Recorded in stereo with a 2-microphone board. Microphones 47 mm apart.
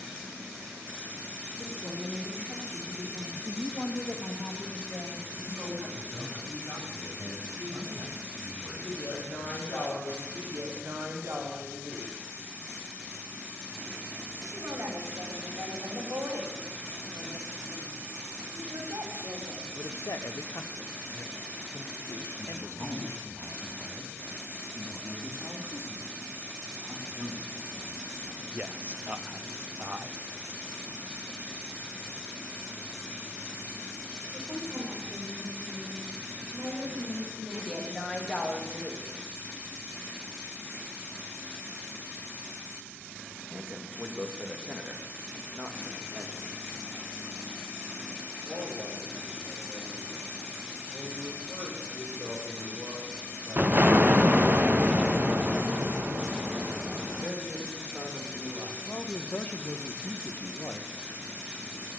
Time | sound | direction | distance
1.6 | a woman speaking | 5° left (ahead or behind) | 4.5 m
3.5 | a woman speaking | 40° left (ahead or behind) | 1.9 m
5.3 | a man speaking | 30° right (ahead or behind) | 8.5 m
8.8 | a woman speaking | 45° left (ahead or behind) | 5 m
10.3 | a woman speaking | 55° right (ahead or behind) | 3.5 m
14.4 | a woman speaking | 75° right (ahead or behind) | 4 m
19.7 | a man speaking | 70° left (ahead or behind) | 0.8 m
22.4 | a man speaking | 65° right (ahead or behind) | 2.5 m
28.5 | a man speaking | 35° right (ahead or behind) | 0.5 m
34.3 | a woman speaking | 35° right (ahead or behind) | 5.5 m
37.5 | a woman speaking | 20° left (ahead or behind) | 2.5 m
43.5 | a man speaking | 20° right (ahead or behind) | 1.8 m
48.4 | a man speaking | 50° right (ahead or behind) | 6 m
53.6 | an explosion | 35° right (ahead or behind) | 0.7 m
57.2 | a man speaking | 30° right (ahead or behind) | 2.5 m
58.9 | a man speaking | 40° left (ahead or behind) | 1.1 m